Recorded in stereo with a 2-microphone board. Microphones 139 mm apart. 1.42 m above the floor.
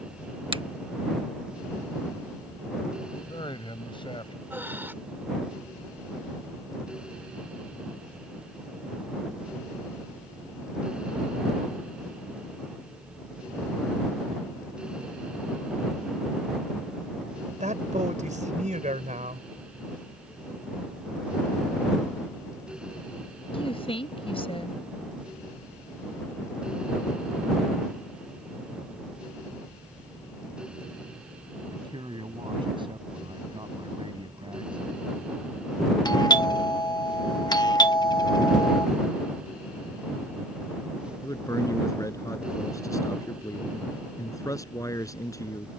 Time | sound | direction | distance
0.5 | a finger snap | 40° right (ahead or behind) | ?
3.1 | a man speaking | 35° left (ahead or behind) | ?
4.5 | breathing | 15° right (ahead or behind) | ?
17.6 | a man speaking | 65° right (ahead or behind) | ?
23.5 | a woman speaking | 40° left (ahead or behind) | ?
31.7 | a man speaking | 35° right (ahead or behind) | ?
36.0 | a doorbell | 30° left (ahead or behind) | ?
41.2 | a man speaking | 25° left (ahead or behind) | ?